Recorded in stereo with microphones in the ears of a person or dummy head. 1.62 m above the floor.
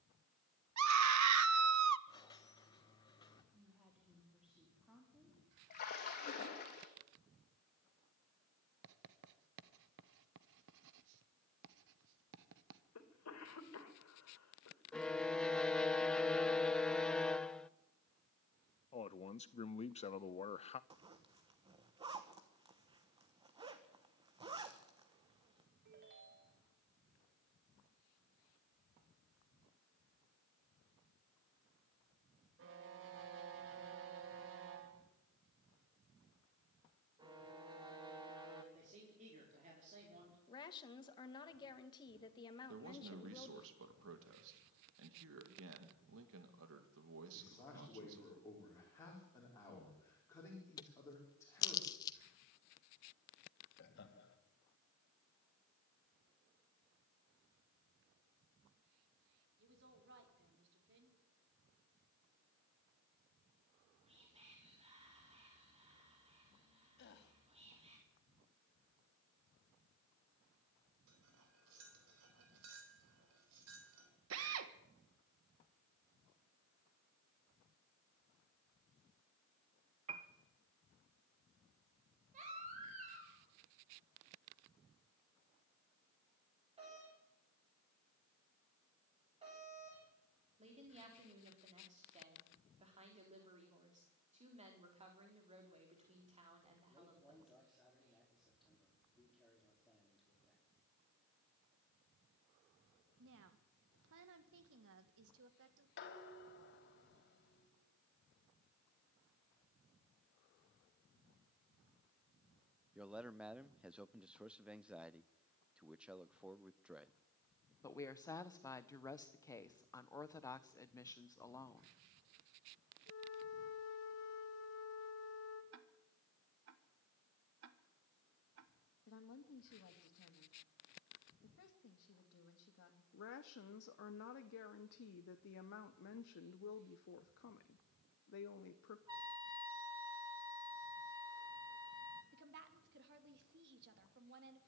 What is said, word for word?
You had to proceed promptly. All at once, Grim leaps out of the water. Rations are not a guarantee that the amount there wasn't mentioned a resource will... but a protest. And here again, Lincoln uttered the voice of conscience. For over half an hour, cutting each other terribly. You was all right then, Mister Flynn. Late in the afternoon of the next day, behind a livery horse, two men were covering the roadway between town and the Helen place. One dark Saturday night in September, we carried our plan into effect. Now, the plan I'm thinking of is to effectively... Your letter, madam, has opened a source of anxiety to which I look forward with dread. But we are satisfied to rest the case on orthodox admissions alone. But on one thing she was determined. The first thing she would do when she got... Rations are not a guarantee that the amount mentioned will be forthcoming. They only... Pre- the combatants could hardly see each other from one end of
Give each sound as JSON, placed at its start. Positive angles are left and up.
{"t": 0.8, "sound": "a scream", "side_deg": -90, "distance_m": 0.9}
{"t": 2.1, "sound": "a squeak", "side_deg": 20, "distance_m": 1.2}
{"t": 3.5, "sound": "a woman speaking", "side_deg": -5, "distance_m": 3.5}
{"t": 5.7, "sound": "a splash", "side_deg": 45, "distance_m": 3.0}
{"t": 8.8, "sound": "writing", "side_deg": -60, "distance_m": 0.9}
{"t": 12.9, "sound": "a cough", "side_deg": 85, "distance_m": 2.5}
{"t": 14.9, "sound": "a violin", "side_deg": 5, "distance_m": 0.6}
{"t": 18.9, "sound": "a man speaking", "side_deg": 30, "distance_m": 0.6}
{"t": 20.9, "sound": "a zipper", "side_deg": -25, "distance_m": 1.3}
{"t": 25.9, "sound": "a ringtone", "side_deg": -55, "distance_m": 2.5}
{"t": 32.6, "sound": "a violin", "side_deg": -65, "distance_m": 1.5}
{"t": 37.2, "sound": "a violin", "side_deg": -25, "distance_m": 2.0}
{"t": 38.7, "sound": "a man speaking", "side_deg": -35, "distance_m": 5.0}
{"t": 40.5, "sound": "a woman speaking", "side_deg": 25, "distance_m": 2.0}
{"t": 42.7, "sound": "a man speaking", "side_deg": -70, "distance_m": 2.0}
{"t": 47.3, "sound": "a man speaking", "side_deg": 10, "distance_m": 5.0}
{"t": 50.8, "sound": "a crack", "side_deg": 25, "distance_m": 1.2}
{"t": 53.8, "sound": "laughter", "side_deg": 60, "distance_m": 3.0}
{"t": 59.6, "sound": "a woman speaking", "side_deg": -55, "distance_m": 4.5}
{"t": 63.7, "sound": "whispering", "side_deg": -30, "distance_m": 4.0}
{"t": 67.0, "sound": "a gasp", "side_deg": 65, "distance_m": 3.0}
{"t": 71.1, "sound": "cutlery clinking", "side_deg": -70, "distance_m": 3.5}
{"t": 74.3, "sound": "a drill", "side_deg": -70, "distance_m": 1.3}
{"t": 80.1, "sound": "a piano", "side_deg": -35, "distance_m": 1.1}
{"t": 82.3, "sound": "a baby crying", "side_deg": -35, "distance_m": 5.0}
{"t": 86.8, "sound": "a doorbell", "side_deg": -30, "distance_m": 10.0}
{"t": 90.6, "sound": "a woman speaking", "side_deg": -35, "distance_m": 4.0}
{"t": 96.9, "sound": "a man speaking", "side_deg": 0, "distance_m": 5.0}
{"t": 103.2, "sound": "a woman speaking", "side_deg": -70, "distance_m": 1.9}
{"t": 106.0, "sound": "dishes clattering", "side_deg": 60, "distance_m": 3.0}
{"t": 113.0, "sound": "a man speaking", "side_deg": -5, "distance_m": 0.5}
{"t": 117.8, "sound": "a woman speaking", "side_deg": 15, "distance_m": 1.0}
{"t": 123.1, "sound": "a flute", "side_deg": 85, "distance_m": 1.9}
{"t": 125.7, "sound": "ticking", "side_deg": -70, "distance_m": 1.3}
{"t": 129.1, "sound": "a woman speaking", "side_deg": 70, "distance_m": 2.0}
{"t": 133.1, "sound": "a woman speaking", "side_deg": 65, "distance_m": 0.9}
{"t": 139.1, "sound": "a trumpet", "side_deg": -20, "distance_m": 3.0}
{"t": 142.3, "sound": "a woman speaking", "side_deg": -55, "distance_m": 2.5}